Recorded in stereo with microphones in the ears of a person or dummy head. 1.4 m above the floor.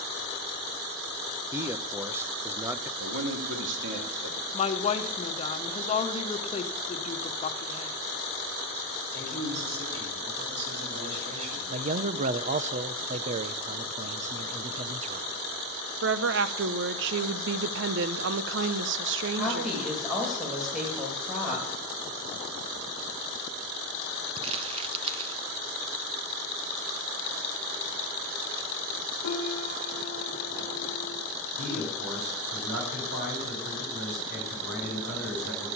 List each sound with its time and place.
1.5 s a man speaking: 15° right (ahead or behind), 0.9 m
3.0 s a man speaking: 75° right (ahead or behind), 2.5 m
4.5 s a woman speaking: 35° left (ahead or behind), 1.2 m
9.1 s a man speaking: 40° right (ahead or behind), 9.5 m
11.7 s a man speaking: 35° right (ahead or behind), 0.7 m
16.0 s a woman speaking: 75° right (ahead or behind), 0.8 m
19.4 s a woman speaking: 5° right (ahead or behind), 5.5 m
24.4 s crumpling: 35° right (ahead or behind), 1.2 m
29.2 s a piano: 60° left (ahead or behind), 1.0 m
31.6 s a man speaking: 70° right (ahead or behind), 7.5 m